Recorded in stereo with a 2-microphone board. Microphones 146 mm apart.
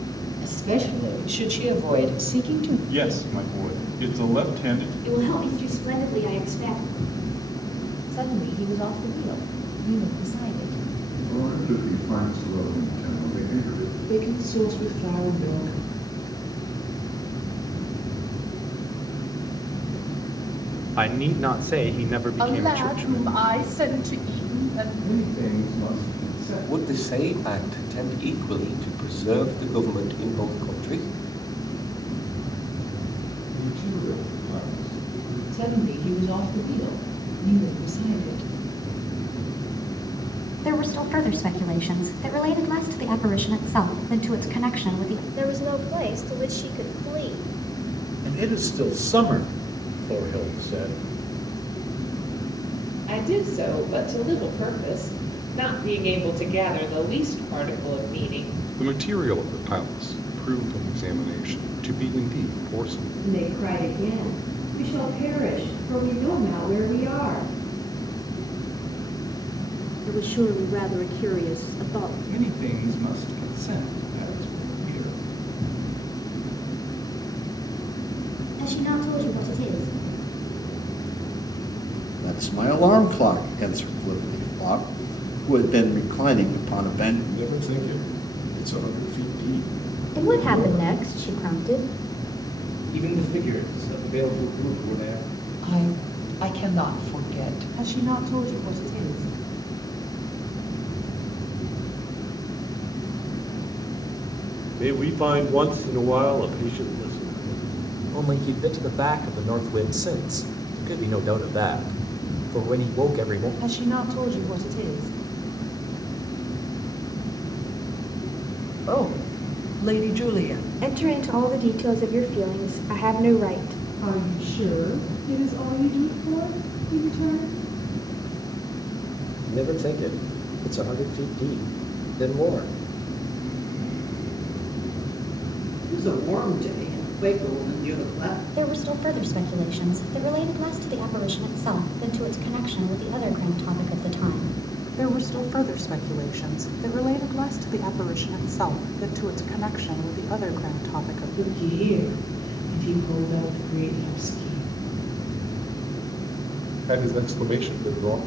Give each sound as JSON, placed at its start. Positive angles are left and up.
{"t": 0.4, "sound": "a woman speaking", "side_deg": -55, "distance_m": 3.0}
{"t": 2.9, "sound": "a man speaking", "side_deg": -20, "distance_m": 2.5}
{"t": 5.0, "sound": "a woman speaking", "side_deg": 55, "distance_m": 5.5}
{"t": 8.1, "sound": "a woman speaking", "side_deg": 20, "distance_m": 1.8}
{"t": 11.3, "sound": "a man speaking", "side_deg": 20, "distance_m": 6.5}
{"t": 14.1, "sound": "a woman speaking", "side_deg": 25, "distance_m": 8.0}
{"t": 21.0, "sound": "a man speaking", "side_deg": -10, "distance_m": 0.9}
{"t": 22.4, "sound": "a woman speaking", "side_deg": -25, "distance_m": 2.5}
{"t": 25.0, "sound": "a man speaking", "side_deg": 25, "distance_m": 9.0}
{"t": 26.7, "sound": "a man speaking", "side_deg": 45, "distance_m": 1.8}
{"t": 33.5, "sound": "a man speaking", "side_deg": 55, "distance_m": 9.5}
{"t": 35.5, "sound": "a woman speaking", "side_deg": 45, "distance_m": 6.5}
{"t": 40.6, "sound": "a woman speaking", "side_deg": 10, "distance_m": 2.5}
{"t": 45.3, "sound": "a woman speaking", "side_deg": -25, "distance_m": 1.8}
{"t": 48.2, "sound": "a man speaking", "side_deg": -20, "distance_m": 1.8}
{"t": 53.1, "sound": "a woman speaking", "side_deg": 40, "distance_m": 10.0}
{"t": 58.8, "sound": "a man speaking", "side_deg": -5, "distance_m": 1.1}
{"t": 63.2, "sound": "a woman speaking", "side_deg": 20, "distance_m": 5.5}
{"t": 70.1, "sound": "a woman speaking", "side_deg": 15, "distance_m": 1.3}
{"t": 72.3, "sound": "a man speaking", "side_deg": -50, "distance_m": 3.0}
{"t": 78.6, "sound": "a woman speaking", "side_deg": 55, "distance_m": 4.0}
{"t": 82.2, "sound": "a man speaking", "side_deg": 65, "distance_m": 1.8}
{"t": 87.3, "sound": "a man speaking", "side_deg": 35, "distance_m": 4.0}
{"t": 90.2, "sound": "a woman speaking", "side_deg": 20, "distance_m": 1.8}
{"t": 92.9, "sound": "a man speaking", "side_deg": 45, "distance_m": 9.0}
{"t": 95.6, "sound": "a woman speaking", "side_deg": 40, "distance_m": 2.5}
{"t": 97.8, "sound": "a woman speaking", "side_deg": -25, "distance_m": 3.0}
{"t": 104.8, "sound": "a man speaking", "side_deg": -15, "distance_m": 1.4}
{"t": 108.1, "sound": "a man speaking", "side_deg": -25, "distance_m": 1.3}
{"t": 113.6, "sound": "a woman speaking", "side_deg": -25, "distance_m": 2.0}
{"t": 118.9, "sound": "a woman speaking", "side_deg": 20, "distance_m": 1.8}
{"t": 120.8, "sound": "a woman speaking", "side_deg": -10, "distance_m": 1.1}
{"t": 124.0, "sound": "a woman speaking", "side_deg": 40, "distance_m": 3.5}
{"t": 129.5, "sound": "a man speaking", "side_deg": 25, "distance_m": 1.1}
{"t": 135.8, "sound": "a man speaking", "side_deg": 30, "distance_m": 8.5}
{"t": 138.6, "sound": "a woman speaking", "side_deg": -40, "distance_m": 2.0}
{"t": 145.0, "sound": "a woman speaking", "side_deg": 20, "distance_m": 1.1}
{"t": 151.4, "sound": "a woman speaking", "side_deg": 60, "distance_m": 5.0}
{"t": 156.9, "sound": "a man speaking", "side_deg": -45, "distance_m": 1.4}